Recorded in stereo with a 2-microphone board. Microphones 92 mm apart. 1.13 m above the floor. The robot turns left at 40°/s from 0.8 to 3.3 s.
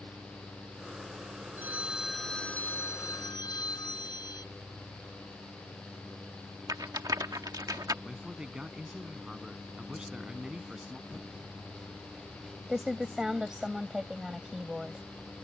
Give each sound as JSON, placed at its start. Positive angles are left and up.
{"t": 1.6, "sound": "a phone ringing", "azimuth_deg": -160}
{"t": 6.7, "sound": "a rattle", "side_deg": -45}
{"t": 8.1, "sound": "a man speaking", "side_deg": -10}
{"t": 11.1, "sound": "typing on a keyboard", "side_deg": -5}